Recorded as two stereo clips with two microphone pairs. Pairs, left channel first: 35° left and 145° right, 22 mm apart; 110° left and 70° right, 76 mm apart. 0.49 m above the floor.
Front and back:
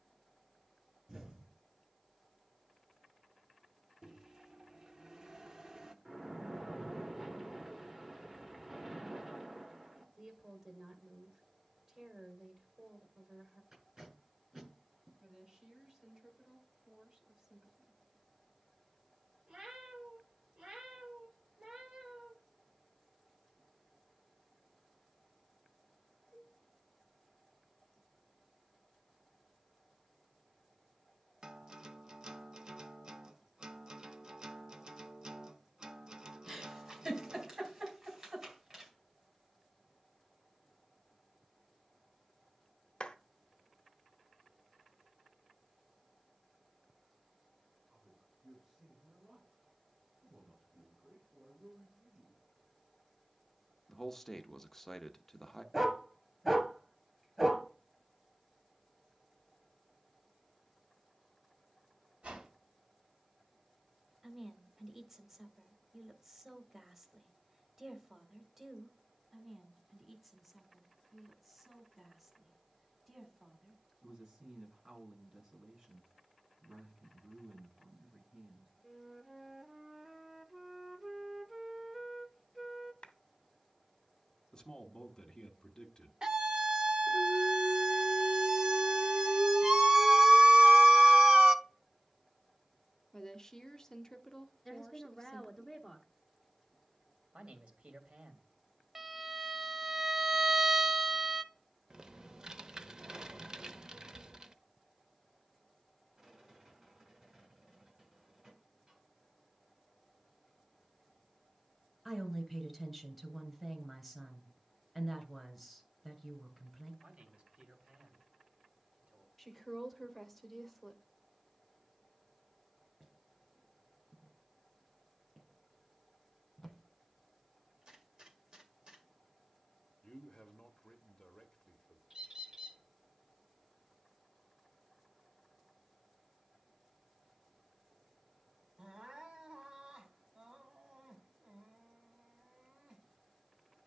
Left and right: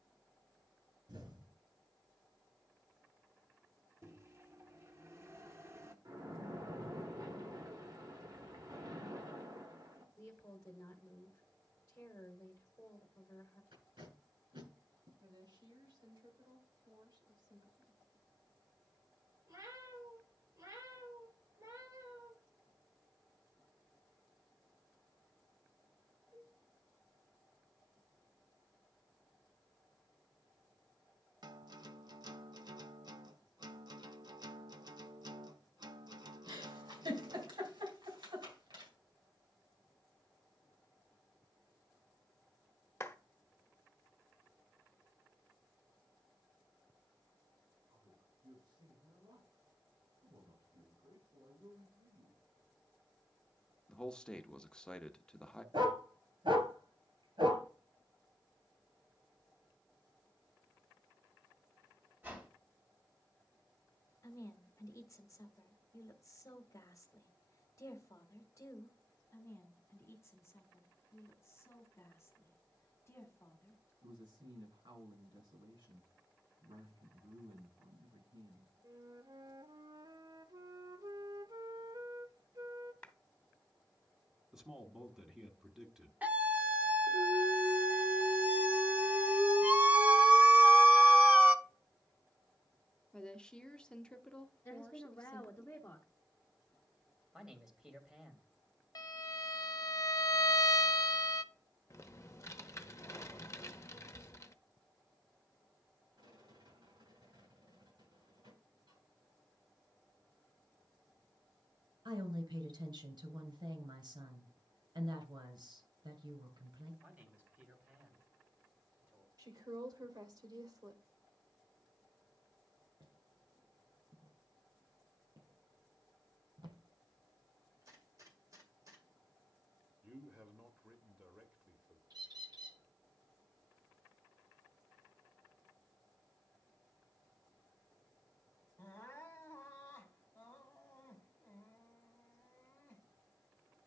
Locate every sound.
1.1 s an explosion: 85° right, 6.5 m
4.0 s a microwave: 100° right, 0.7 m
6.0 s a splash: 80° right, 1.3 m
10.2 s a woman speaking: 160° left, 1.6 m
13.7 s tape being pulled: 75° right, 6.5 m
15.2 s a woman speaking: 85° right, 3.5 m
19.5 s a cat meowing: 110° right, 3.5 m
26.3 s a cowbell: 70° right, 3.5 m
31.4 s a guitar: 90° right, 0.7 m
36.5 s a giggle: 85° right, 4 m
43.0 s a clap: 65° left, 0.9 m
47.9 s a man speaking: 85° right, 5 m
53.9 s a man speaking: 75° left, 0.7 m
55.7 s a dog barking: 70° right, 2 m
62.2 s a whoosh: 135° right, 2.5 m
64.2 s a woman speaking: 145° left, 1.3 m
69.3 s a woman speaking: 130° left, 1.5 m
74.0 s a man speaking: 80° right, 6.5 m
78.8 s a flute: 60° right, 0.6 m
83.0 s a clap: 45° left, 1.0 m
84.5 s a man speaking: 15° left, 1.3 m
86.2 s a scream: 130° right, 0.9 m
93.1 s a woman speaking: 55° left, 0.8 m
94.7 s a woman speaking: 120° left, 1.1 m
97.3 s a man speaking: 155° right, 1.9 m
99.0 s a violin: 140° left, 0.5 m
101.9 s typing on a keyboard: 155° left, 0.7 m
106.2 s a rattle: 85° right, 5.5 m
112.0 s a woman speaking: 60° right, 2 m
117.0 s a man speaking: 135° right, 2.5 m
119.4 s a woman speaking: 55° right, 1.3 m
123.0 s footsteps: 70° right, 4 m; by 126.8 s 45° right, 1.4 m
127.8 s a gunshot: 105° right, 2 m
130.0 s a man speaking: straight ahead, 0.9 m
132.1 s a bird: 95° right, 6.5 m
138.8 s crying: 170° left, 1.5 m